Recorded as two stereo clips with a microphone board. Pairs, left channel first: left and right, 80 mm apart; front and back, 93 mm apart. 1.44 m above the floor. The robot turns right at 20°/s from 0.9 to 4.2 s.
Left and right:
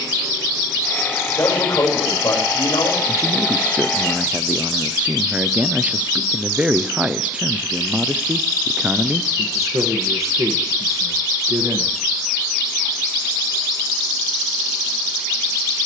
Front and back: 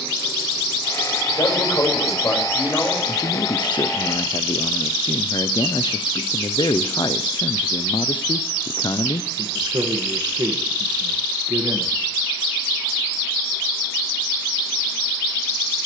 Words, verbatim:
Doesn't cold, but you know. And you may be certain when I have the honor of seeing her again, I shall speak in the very highest terms of your modesty, economy. He's discovered your escape, he says. Get in.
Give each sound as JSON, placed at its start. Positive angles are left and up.
{"t": 1.3, "sound": "a man speaking", "azimuth_deg": 35, "distance_m": 5.5}
{"t": 3.1, "sound": "a man speaking", "azimuth_deg": -40, "distance_m": 0.7}
{"t": 9.4, "sound": "a man speaking", "azimuth_deg": -140, "distance_m": 1.8}